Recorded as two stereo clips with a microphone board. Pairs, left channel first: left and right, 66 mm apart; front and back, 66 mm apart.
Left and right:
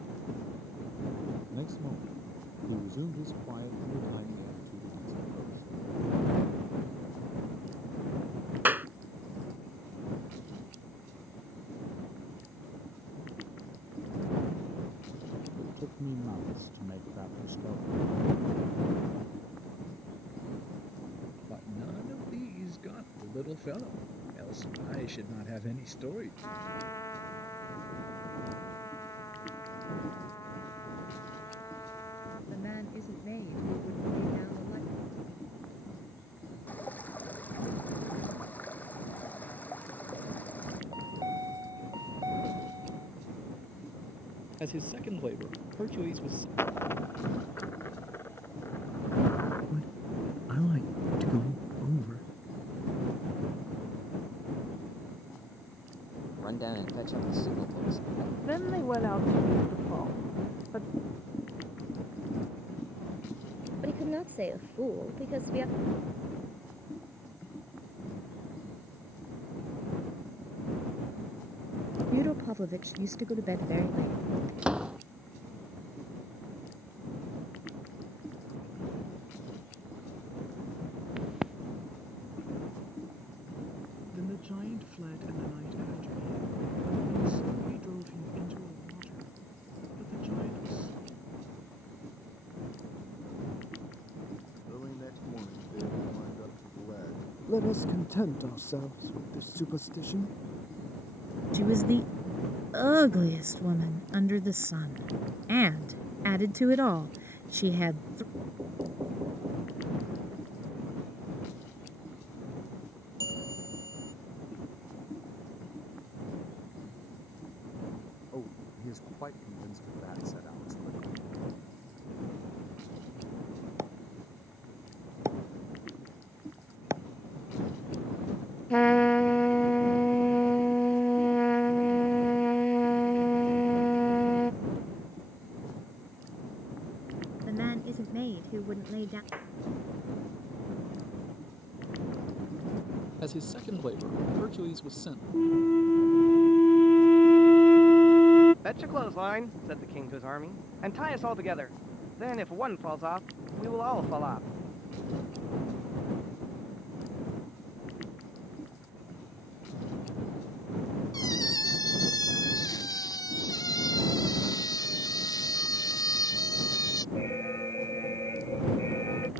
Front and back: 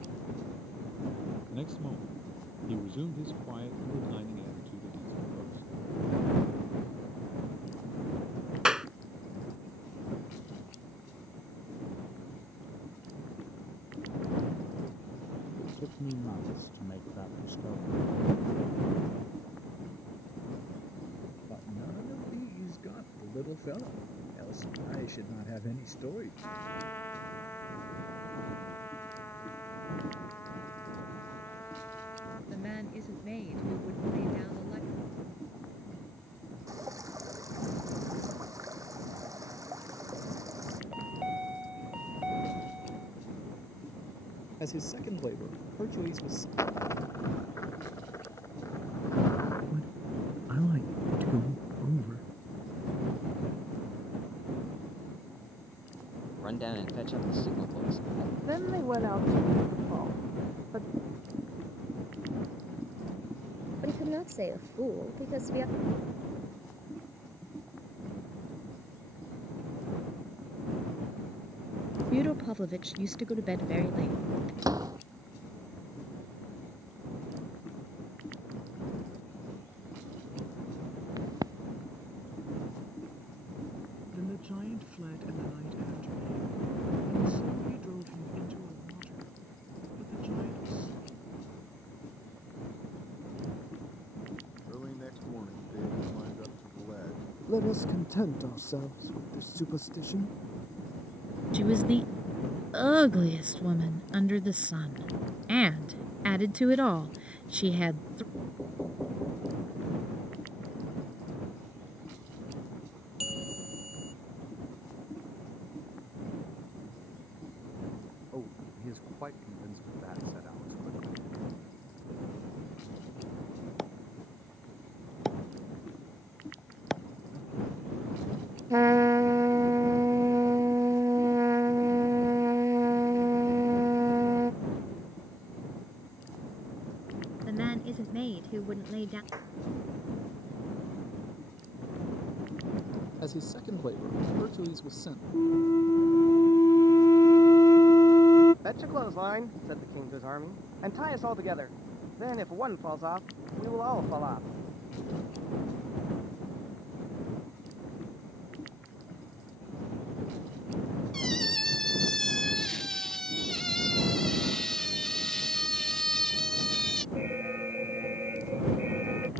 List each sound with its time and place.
1.5 s a man speaking: 100° right; by 5.7 s 125° right
8.7 s a clap: 110° right
15.6 s a man speaking: 45° right
21.5 s a man speaking: 5° right
26.4 s a trumpet: 55° left
32.5 s a woman speaking: 90° left
36.7 s dripping: 150° left
40.9 s a chime: 110° right
44.6 s a man speaking: 25° right
46.6 s a dropped coin: 40° left
49.7 s a man speaking: 165° left
56.4 s a man speaking: 70° left
58.5 s a woman speaking: 150° left
60.9 s tapping: 135° left
63.8 s a woman speaking: 150° right
72.1 s a woman speaking: 100° right
74.6 s a door slam: 165° right
81.2 s a crack: 170° right
84.1 s a woman speaking: 135° right
94.7 s a man speaking: 75° left
97.5 s a man speaking: 45° left
101.5 s a woman speaking: 115° right
108.3 s knocking: 95° right
113.2 s a bell: 95° left
118.3 s a man speaking: 115° left
123.8 s a pop: 85° right
128.7 s a trumpet: 160° left
137.5 s a woman speaking: 115° right
139.3 s a clap: 150° right
143.2 s a man speaking: 10° left
145.3 s a flute: 20° left
148.6 s a man speaking: 170° right
161.1 s a squeak: 80° left
167.2 s an alarm: 125° left